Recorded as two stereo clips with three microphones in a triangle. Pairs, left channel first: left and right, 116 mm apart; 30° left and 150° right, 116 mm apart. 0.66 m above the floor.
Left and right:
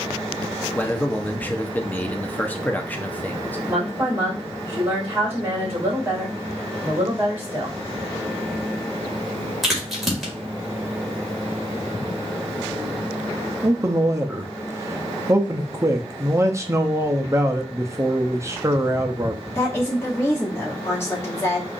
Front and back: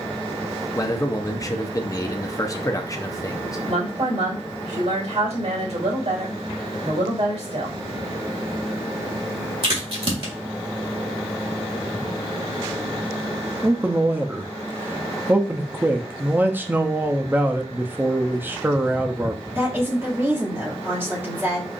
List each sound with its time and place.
0.8 s a man speaking: 30° left, 0.6 m
3.7 s a woman speaking: 165° right, 3 m
9.6 s a crack: straight behind, 1.8 m
13.6 s a man speaking: 100° right, 0.5 m
19.6 s a woman speaking: 150° left, 1.5 m